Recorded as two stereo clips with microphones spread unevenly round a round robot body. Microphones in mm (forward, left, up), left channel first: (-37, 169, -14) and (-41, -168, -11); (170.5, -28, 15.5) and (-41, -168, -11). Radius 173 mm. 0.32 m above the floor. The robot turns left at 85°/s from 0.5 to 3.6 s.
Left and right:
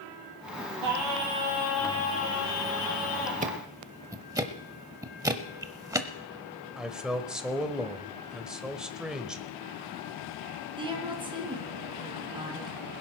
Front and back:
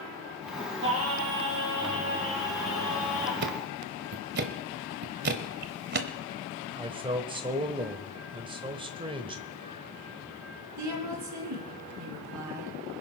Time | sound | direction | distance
0.8 | singing | 100° right | 4.5 m
3.4 | ticking | 150° right | 0.8 m
6.8 | a man speaking | 175° right | 1.0 m
10.8 | a woman speaking | 165° right | 4 m